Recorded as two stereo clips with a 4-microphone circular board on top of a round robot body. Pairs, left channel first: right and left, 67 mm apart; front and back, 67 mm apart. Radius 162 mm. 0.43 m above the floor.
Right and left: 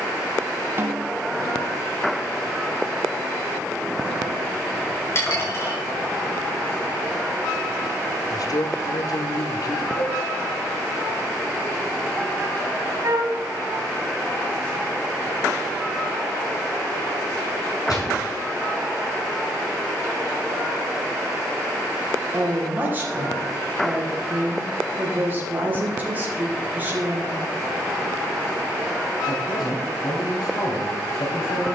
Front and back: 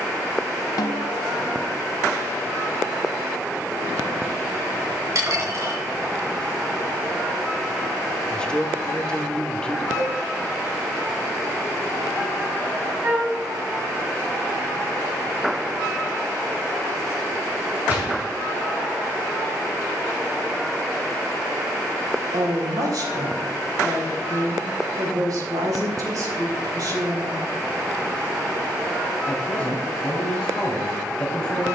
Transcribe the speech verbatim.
A much car, cried the Queen, her voice rising to a squeak as she went on. At present I only follow, but before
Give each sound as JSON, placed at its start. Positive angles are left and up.
{"t": 0.8, "sound": "a snare drum", "azimuth_deg": 30, "distance_m": 0.7}
{"t": 5.2, "sound": "dishes clattering", "azimuth_deg": -140, "distance_m": 5.5}
{"t": 8.3, "sound": "a man speaking", "azimuth_deg": -75, "distance_m": 1.4}
{"t": 10.0, "sound": "a cowbell", "azimuth_deg": -125, "distance_m": 5.5}
{"t": 13.0, "sound": "a flute", "azimuth_deg": 125, "distance_m": 4.0}
{"t": 17.9, "sound": "a gunshot", "azimuth_deg": -115, "distance_m": 6.5}
{"t": 22.3, "sound": "a woman speaking", "azimuth_deg": 155, "distance_m": 5.0}
{"t": 29.3, "sound": "a man speaking", "azimuth_deg": -70, "distance_m": 3.5}